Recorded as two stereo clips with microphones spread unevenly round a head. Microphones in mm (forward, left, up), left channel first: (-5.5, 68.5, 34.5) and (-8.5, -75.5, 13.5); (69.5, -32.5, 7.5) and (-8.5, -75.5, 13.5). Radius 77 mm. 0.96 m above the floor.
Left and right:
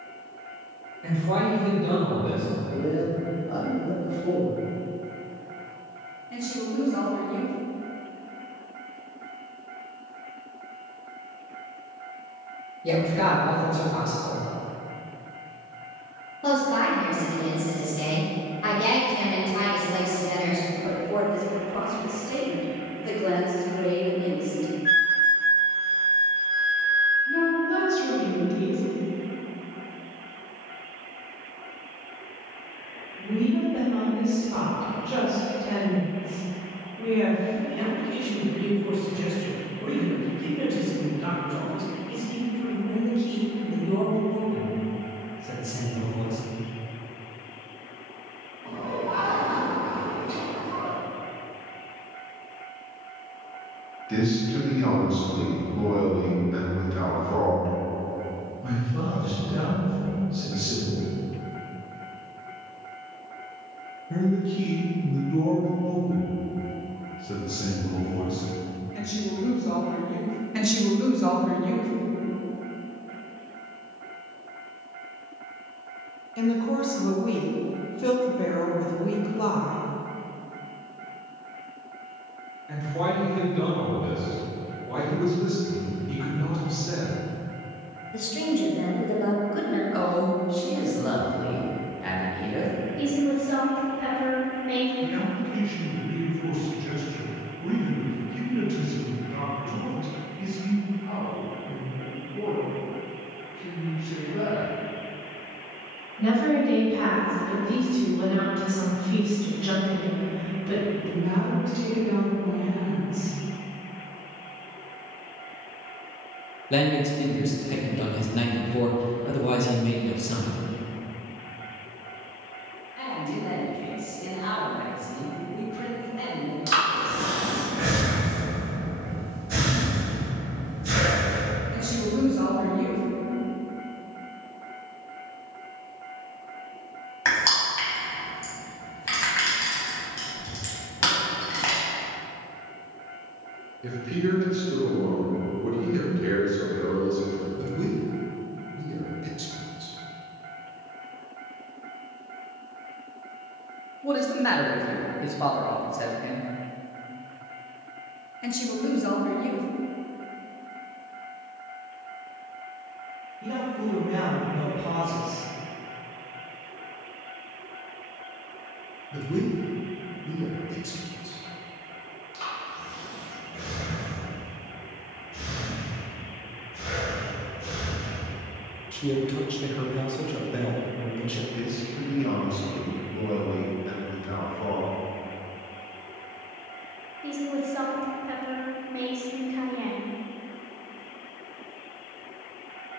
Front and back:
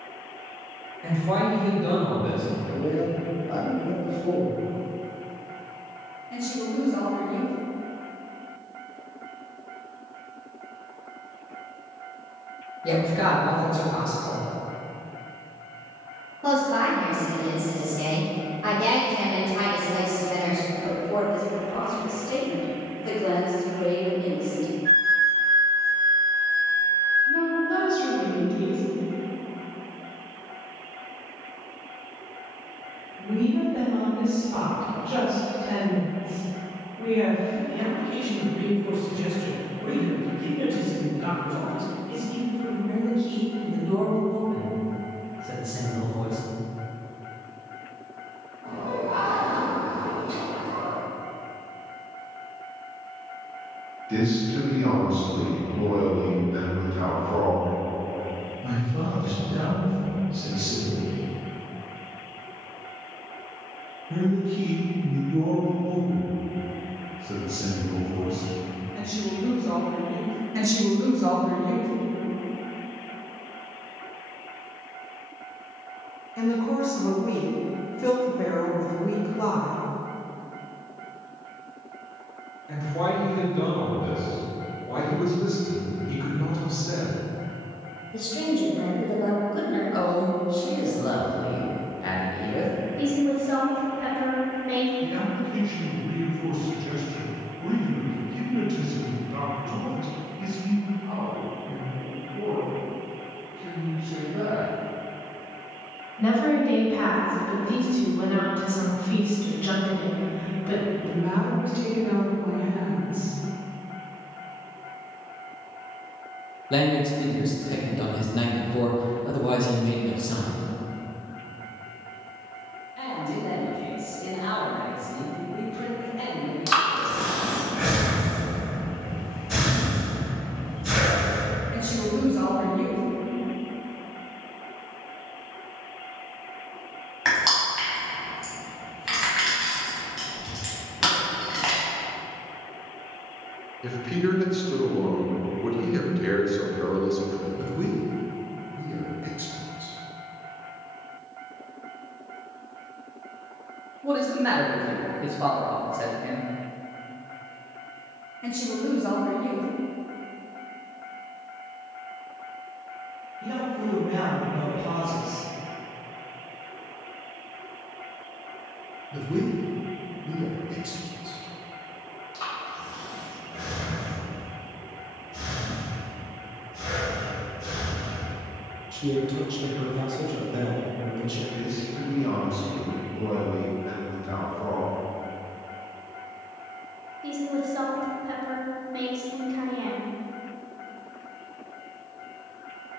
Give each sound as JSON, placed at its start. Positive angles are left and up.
{"t": 1.0, "sound": "a man speaking", "azimuth_deg": -90, "distance_m": 1.5}
{"t": 2.7, "sound": "a man speaking", "azimuth_deg": 15, "distance_m": 1.3}
{"t": 6.3, "sound": "a woman speaking", "azimuth_deg": 40, "distance_m": 1.0}
{"t": 12.8, "sound": "a man speaking", "azimuth_deg": 30, "distance_m": 1.4}
{"t": 16.4, "sound": "a woman speaking", "azimuth_deg": 145, "distance_m": 0.9}
{"t": 20.7, "sound": "a woman speaking", "azimuth_deg": 30, "distance_m": 1.2}
{"t": 24.9, "sound": "a flute", "azimuth_deg": 115, "distance_m": 1.6}
{"t": 27.3, "sound": "a woman speaking", "azimuth_deg": 50, "distance_m": 0.9}
{"t": 33.2, "sound": "a woman speaking", "azimuth_deg": -155, "distance_m": 1.3}
{"t": 37.7, "sound": "a man speaking", "azimuth_deg": -160, "distance_m": 1.5}
{"t": 42.9, "sound": "a man speaking", "azimuth_deg": 125, "distance_m": 1.1}
{"t": 48.6, "sound": "laughter", "azimuth_deg": -165, "distance_m": 1.9}
{"t": 54.1, "sound": "a man speaking", "azimuth_deg": 175, "distance_m": 1.6}
{"t": 58.6, "sound": "a man speaking", "azimuth_deg": -175, "distance_m": 1.3}
{"t": 64.1, "sound": "a man speaking", "azimuth_deg": 145, "distance_m": 0.6}
{"t": 68.9, "sound": "a woman speaking", "azimuth_deg": 95, "distance_m": 0.9}
{"t": 70.5, "sound": "a woman speaking", "azimuth_deg": -160, "distance_m": 0.8}
{"t": 76.4, "sound": "a woman speaking", "azimuth_deg": 60, "distance_m": 0.5}
{"t": 82.7, "sound": "a man speaking", "azimuth_deg": -5, "distance_m": 1.8}
{"t": 88.1, "sound": "a woman speaking", "azimuth_deg": 60, "distance_m": 0.7}
{"t": 89.9, "sound": "a woman speaking", "azimuth_deg": 0, "distance_m": 0.9}
{"t": 93.0, "sound": "a woman speaking", "azimuth_deg": -80, "distance_m": 1.5}
{"t": 95.0, "sound": "a man speaking", "azimuth_deg": -110, "distance_m": 1.2}
{"t": 101.1, "sound": "a man speaking", "azimuth_deg": 145, "distance_m": 0.8}
{"t": 106.2, "sound": "a woman speaking", "azimuth_deg": -40, "distance_m": 1.9}
{"t": 110.9, "sound": "a woman speaking", "azimuth_deg": -80, "distance_m": 1.1}
{"t": 116.7, "sound": "a man speaking", "azimuth_deg": 45, "distance_m": 0.6}
{"t": 123.0, "sound": "a man speaking", "azimuth_deg": 50, "distance_m": 1.0}
{"t": 126.7, "sound": "breathing", "azimuth_deg": -60, "distance_m": 1.9}
{"t": 131.7, "sound": "a woman speaking", "azimuth_deg": -40, "distance_m": 1.4}
{"t": 137.2, "sound": "crushing", "azimuth_deg": 130, "distance_m": 0.9}
{"t": 143.8, "sound": "a man speaking", "azimuth_deg": -60, "distance_m": 0.8}
{"t": 147.6, "sound": "a man speaking", "azimuth_deg": -85, "distance_m": 0.7}
{"t": 154.0, "sound": "a man speaking", "azimuth_deg": 160, "distance_m": 0.5}
{"t": 158.4, "sound": "a woman speaking", "azimuth_deg": 100, "distance_m": 0.5}
{"t": 163.4, "sound": "a man speaking", "azimuth_deg": -125, "distance_m": 1.0}
{"t": 169.1, "sound": "a man speaking", "azimuth_deg": 145, "distance_m": 0.8}
{"t": 172.3, "sound": "breathing", "azimuth_deg": 45, "distance_m": 1.1}
{"t": 178.9, "sound": "a man speaking", "azimuth_deg": 175, "distance_m": 0.6}
{"t": 181.5, "sound": "a man speaking", "azimuth_deg": 80, "distance_m": 0.7}
{"t": 187.2, "sound": "a woman speaking", "azimuth_deg": -140, "distance_m": 0.5}